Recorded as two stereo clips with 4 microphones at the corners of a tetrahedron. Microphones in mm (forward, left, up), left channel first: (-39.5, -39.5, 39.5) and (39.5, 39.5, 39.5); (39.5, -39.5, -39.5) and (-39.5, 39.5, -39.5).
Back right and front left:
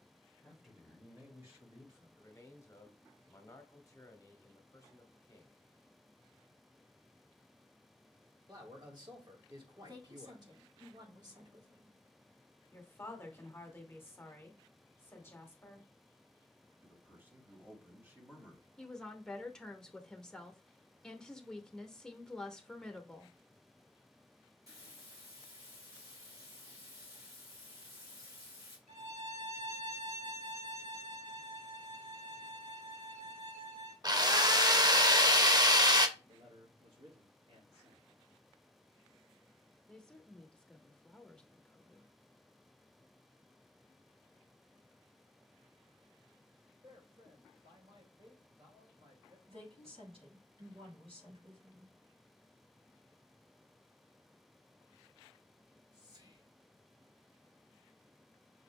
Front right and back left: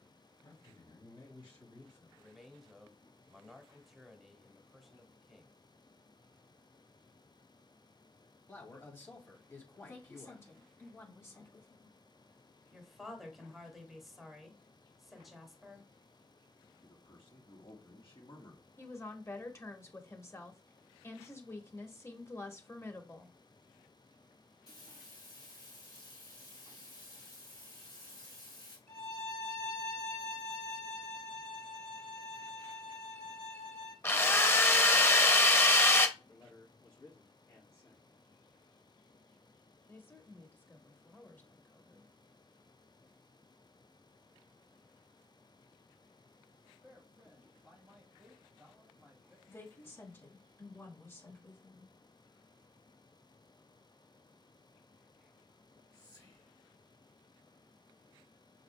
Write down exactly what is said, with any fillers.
After the remains for the infant. Remains of monarchical tyranny in the person of the king. Flour of sulfur is quite they pure. They consented, and one was sent with him. Your father can hardly be sorry, said Jasper. To the person who opened, she murmured. He was on better terms with himself, and his weakness seemed less formidable. They certainly discovered flowers from COVID. Fair friend, by my faith, down at my faith. They consented, and one was sent with him. See.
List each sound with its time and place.
0.4 s a man speaking: 55° right, 1.3 m; by 2.1 s straight ahead, 1.8 m
2.2 s a man speaking: 135° right, 1.0 m
8.5 s a man speaking: 20° left, 2 m
9.8 s a woman speaking: 15° left, 1.9 m
12.7 s a woman speaking: 135° right, 1.2 m
16.8 s a man speaking: 20° right, 2 m
18.8 s a woman speaking: 55° right, 0.9 m
24.7 s frying: straight ahead, 2 m
28.9 s a violin: 35° left, 2.5 m
34.0 s a drill: 15° left, 0.6 m
36.2 s a man speaking: 20° left, 4 m
39.9 s a woman speaking: 60° right, 0.8 m
46.8 s a man speaking: 60° left, 2 m
49.5 s a woman speaking: 25° left, 3.5 m
55.5 s whispering: 5° left, 3 m